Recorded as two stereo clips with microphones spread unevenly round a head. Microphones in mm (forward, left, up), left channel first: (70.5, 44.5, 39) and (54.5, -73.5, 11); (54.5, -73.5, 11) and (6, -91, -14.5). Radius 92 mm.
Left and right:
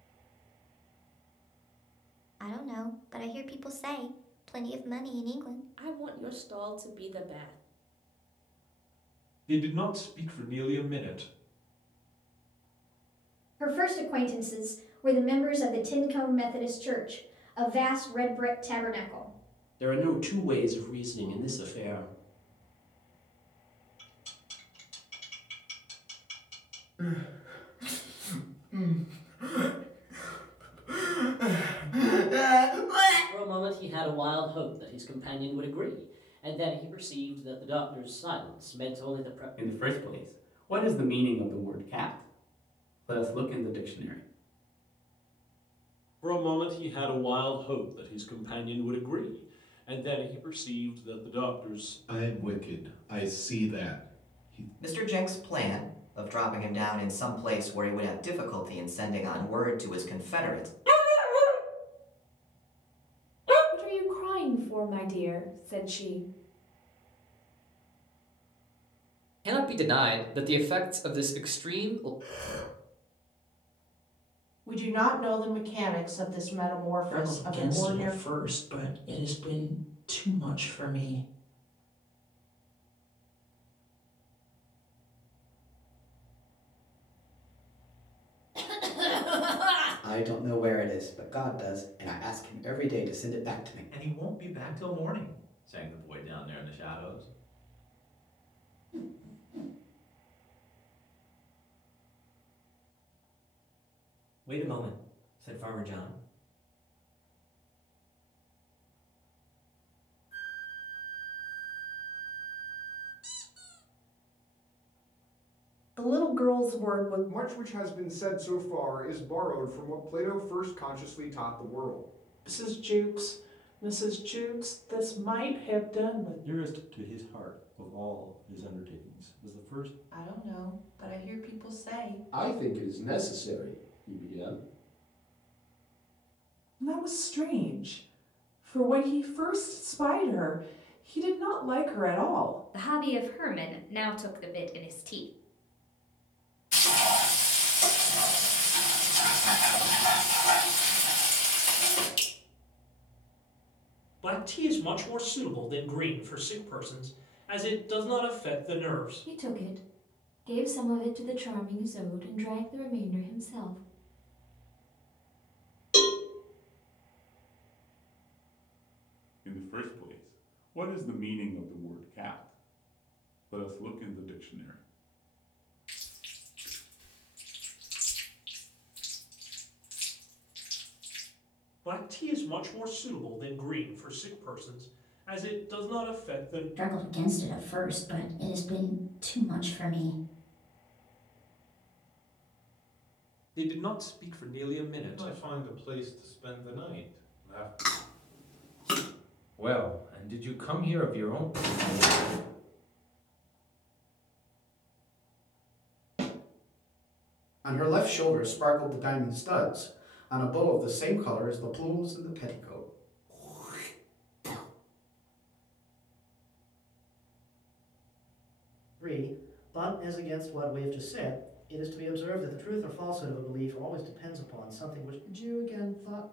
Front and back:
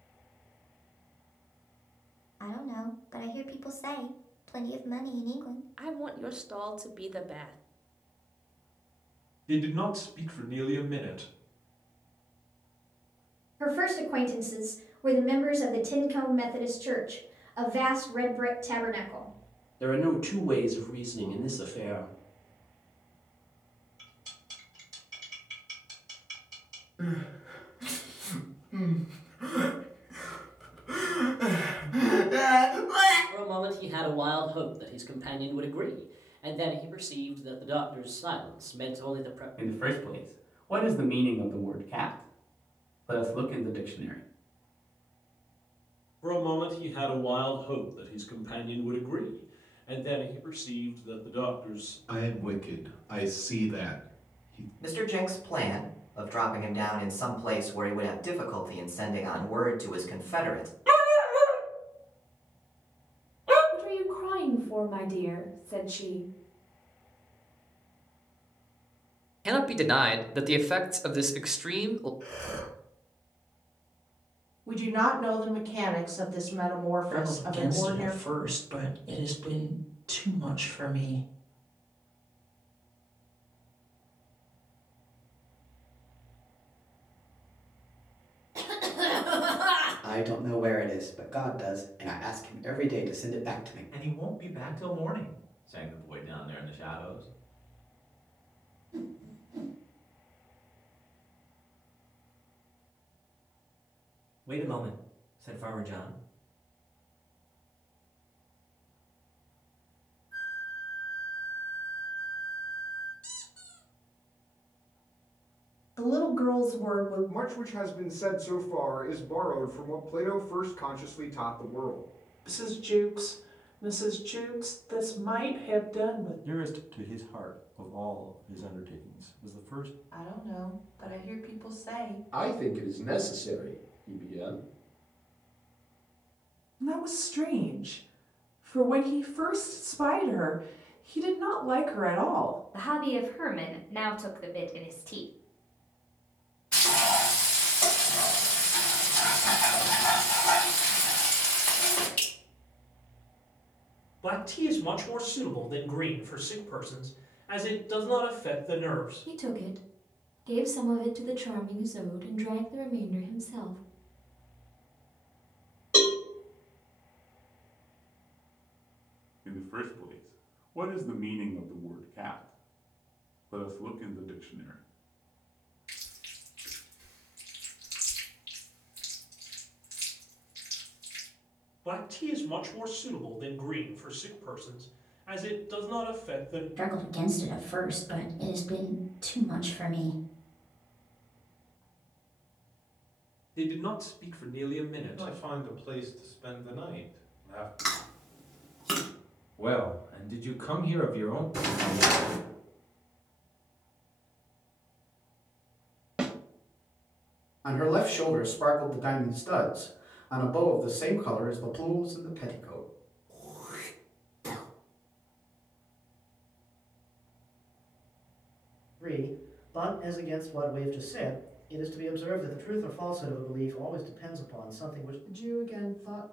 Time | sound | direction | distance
2.4 | a woman speaking | 10° right | 0.6 m
5.8 | a woman speaking | 105° right | 0.5 m
9.5 | a man speaking | 155° left | 1.1 m
13.6 | a woman speaking | straight behind | 0.6 m
19.8 | a woman speaking | 85° left | 0.9 m
24.0 | cutlery clinking | 135° left | 1.6 m
27.0 | crying | 40° left | 1.0 m
33.3 | a man speaking | 170° right | 0.6 m
39.6 | a man speaking | 95° left | 1.7 m
46.2 | a man speaking | 30° left | 0.9 m
52.1 | a man speaking | 120° left | 1.2 m
54.8 | a man speaking | 70° left | 1.2 m
60.9 | a dog barking | 100° left | 0.8 m
63.7 | a woman speaking | 70° left | 0.9 m
69.5 | a man speaking | 100° right | 0.6 m
72.2 | breathing | 90° left | 1.2 m
74.7 | a woman speaking | 155° left | 1.3 m
77.1 | a woman speaking | 145° left | 0.9 m
88.5 | a cough | 170° right | 0.8 m
90.0 | a man speaking | 145° left | 1.0 m
93.9 | a man speaking | 85° left | 1.1 m
98.9 | a whoosh | 165° right | 0.8 m
104.5 | a man speaking | straight behind | 0.8 m
110.3 | a flute | 70° left | 0.8 m
113.2 | a squeak | straight ahead | 1.4 m
116.0 | a woman speaking | straight ahead | 0.9 m
117.3 | a man speaking | 15° left | 0.8 m
122.5 | a woman speaking | 140° left | 1.4 m
126.5 | a man speaking | 110° right | 0.8 m
130.1 | a woman speaking | 75° left | 1.3 m
132.3 | a man speaking | 145° left | 1.7 m
136.8 | a woman speaking | 150° left | 1.2 m
142.7 | a woman speaking | 100° left | 0.6 m
146.7 | frying | 110° left | 1.2 m
152.2 | dripping | 65° left | 1.1 m
154.2 | a man speaking | 55° left | 1.0 m
159.3 | a woman speaking | 175° right | 0.8 m
165.9 | a cowbell | 100° left | 1.6 m
169.4 | a man speaking | 130° left | 0.5 m
175.9 | chewing | 130° left | 0.6 m
181.8 | a man speaking | 155° left | 1.0 m
186.8 | a woman speaking | 130° left | 1.0 m
193.6 | a man speaking | 25° left | 0.7 m
195.0 | a man speaking | 135° left | 1.2 m
197.8 | chewing | 35° left | 0.5 m
199.6 | a man speaking | straight ahead | 0.9 m
201.5 | a crack | 150° left | 1.7 m
206.2 | a snare drum | 75° right | 0.6 m
207.6 | a man speaking | 85° left | 1.1 m
213.3 | throat clearing | 120° left | 1.3 m
219.0 | a man speaking | 90° left | 1.5 m
225.2 | a woman speaking | 120° left | 1.3 m